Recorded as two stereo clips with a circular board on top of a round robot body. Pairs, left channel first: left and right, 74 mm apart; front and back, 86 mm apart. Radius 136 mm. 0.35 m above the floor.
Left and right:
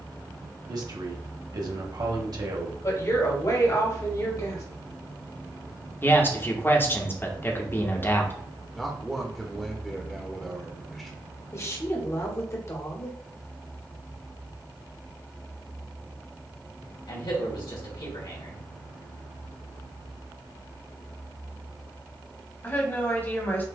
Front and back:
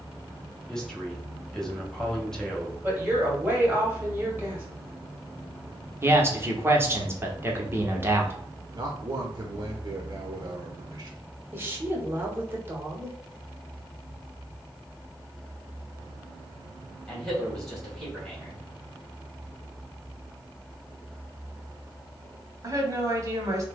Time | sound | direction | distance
0.7 | a man speaking | 80° right | 1.7 m
2.8 | a woman speaking | 115° left | 2.5 m
6.0 | a man speaking | 135° left | 1.2 m
8.7 | a man speaking | 175° left | 1.1 m
11.5 | a woman speaking | 125° left | 1.6 m
17.1 | a man speaking | 85° left | 2.5 m
22.6 | a woman speaking | 145° left | 1.6 m